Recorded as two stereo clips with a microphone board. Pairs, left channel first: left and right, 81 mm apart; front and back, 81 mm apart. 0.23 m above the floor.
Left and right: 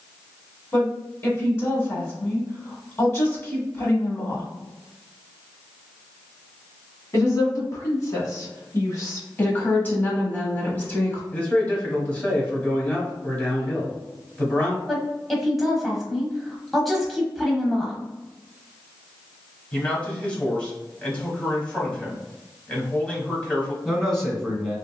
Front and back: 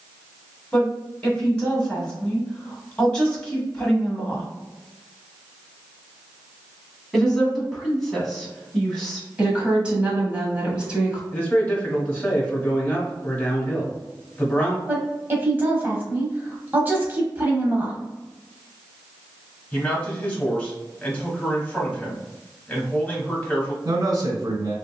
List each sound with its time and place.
0.7 s a woman speaking: 65° left, 1.5 m
7.1 s a woman speaking: 85° left, 1.5 m
9.4 s a woman speaking: 120° left, 1.3 m
11.3 s a man speaking: 45° left, 1.3 m
14.9 s a woman speaking: 175° left, 1.0 m
19.7 s a man speaking: 40° left, 1.2 m
23.9 s a man speaking: 170° left, 1.6 m